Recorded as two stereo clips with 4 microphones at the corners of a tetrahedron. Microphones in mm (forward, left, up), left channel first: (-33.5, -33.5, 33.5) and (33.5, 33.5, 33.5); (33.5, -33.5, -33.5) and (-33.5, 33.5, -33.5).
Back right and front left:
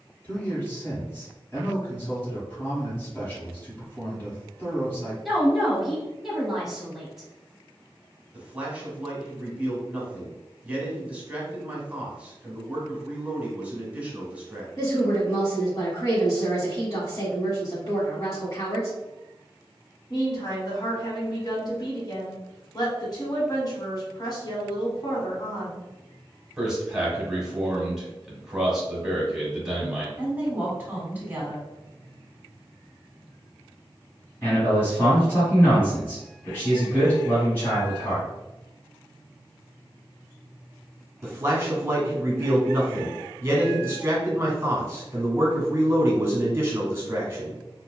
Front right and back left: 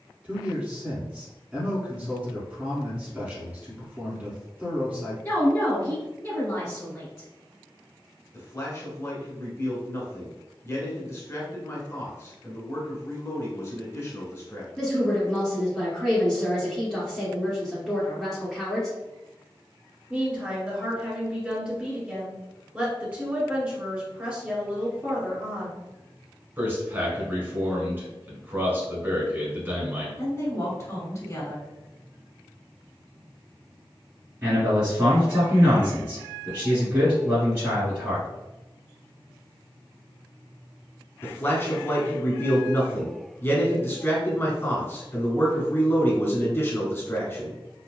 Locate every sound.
0.2 s a man speaking: 170° right, 1.7 m
5.2 s a woman speaking: 40° right, 1.4 m
8.3 s a man speaking: 20° right, 1.2 m
14.8 s a woman speaking: 130° right, 1.4 m
20.1 s a woman speaking: 150° right, 1.5 m
26.6 s a man speaking: 120° left, 1.3 m
30.2 s a woman speaking: 15° right, 1.5 m
34.4 s a man speaking: 170° left, 1.8 m
41.2 s a man speaking: straight ahead, 1.4 m